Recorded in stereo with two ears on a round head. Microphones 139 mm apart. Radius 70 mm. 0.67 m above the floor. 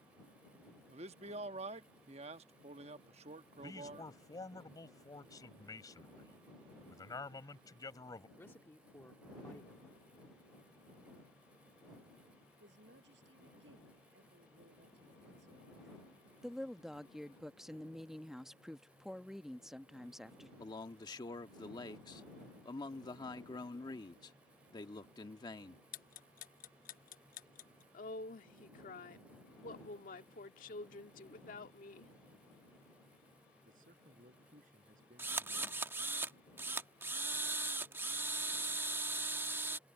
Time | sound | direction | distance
0.9 | a man speaking | 40° right (ahead or behind) | ?
3.6 | a man speaking | 25° left (ahead or behind) | ?
8.4 | a man speaking | 15° left (ahead or behind) | ?
12.6 | a woman speaking | 85° right | ?
16.4 | a woman speaking | 5° right (ahead or behind) | ?
20.6 | a man speaking | 25° left (ahead or behind) | ?
25.9 | ticking | 60° left (ahead or behind) | ?
27.9 | a woman speaking | 55° left (ahead or behind) | ?
33.6 | a man speaking | 55° right (ahead or behind) | ?
35.2 | a drill | 15° right (ahead or behind) | ?